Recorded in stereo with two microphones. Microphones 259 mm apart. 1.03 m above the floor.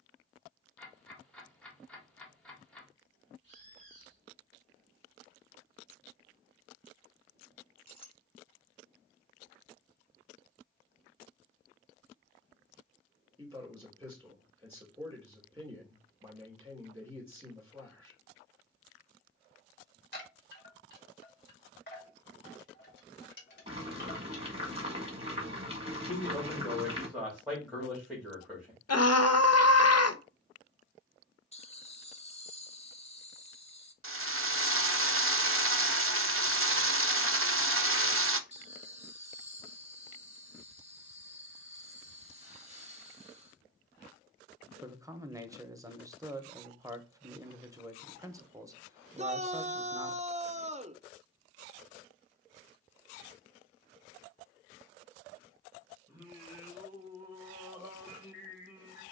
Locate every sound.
0.8 s ticking: 5° left (ahead or behind), 1.6 m
3.4 s a bird: 20° left (ahead or behind), 4 m
7.8 s a clink: 20° left (ahead or behind), 1.7 m
13.4 s a man speaking: 15° right (ahead or behind), 3.5 m
20.1 s a chime: 40° left (ahead or behind), 2 m
23.7 s boiling: 20° right (ahead or behind), 1.6 m
26.1 s a man speaking: centre (ahead or behind), 2.5 m
28.9 s a scream: 70° left (ahead or behind), 0.8 m
31.5 s laughter: 25° left (ahead or behind), 0.9 m
34.0 s a drill: 55° right (ahead or behind), 0.5 m
38.5 s laughter: 25° right (ahead or behind), 1.4 m
44.8 s a man speaking: 10° right (ahead or behind), 0.7 m
49.2 s a shout: 25° right (ahead or behind), 0.5 m
56.1 s singing: 10° right (ahead or behind), 2 m